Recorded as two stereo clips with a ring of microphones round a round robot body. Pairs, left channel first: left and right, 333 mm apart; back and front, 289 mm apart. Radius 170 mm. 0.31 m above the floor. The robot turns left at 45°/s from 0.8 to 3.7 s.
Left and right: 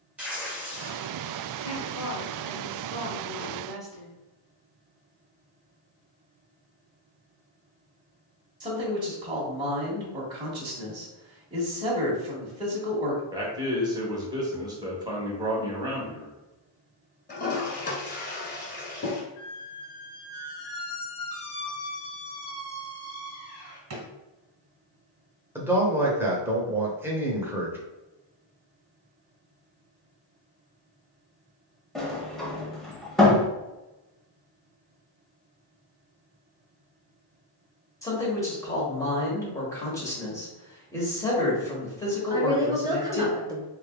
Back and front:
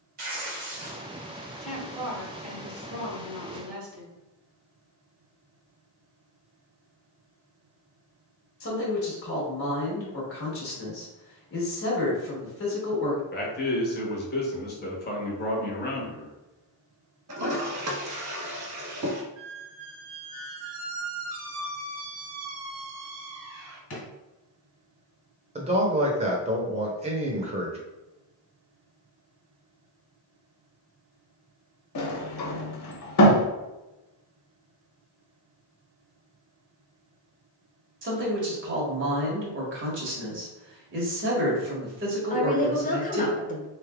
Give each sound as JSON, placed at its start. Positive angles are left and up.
{"t": 0.2, "sound": "tearing paper", "azimuth_deg": -10, "distance_m": 1.7}
{"t": 1.6, "sound": "a woman speaking", "azimuth_deg": 95, "distance_m": 1.7}
{"t": 8.6, "sound": "a man speaking", "azimuth_deg": -160, "distance_m": 1.4}
{"t": 13.3, "sound": "a man speaking", "azimuth_deg": -160, "distance_m": 1.2}
{"t": 17.3, "sound": "a toilet flushing", "azimuth_deg": 25, "distance_m": 1.4}
{"t": 19.4, "sound": "a squeak", "azimuth_deg": 40, "distance_m": 1.1}
{"t": 23.9, "sound": "a drawer", "azimuth_deg": -135, "distance_m": 1.5}
{"t": 25.6, "sound": "a man speaking", "azimuth_deg": -20, "distance_m": 0.8}
{"t": 31.9, "sound": "a sliding door", "azimuth_deg": 180, "distance_m": 0.8}
{"t": 38.0, "sound": "a man speaking", "azimuth_deg": 15, "distance_m": 1.6}
{"t": 42.3, "sound": "a woman speaking", "azimuth_deg": -155, "distance_m": 0.9}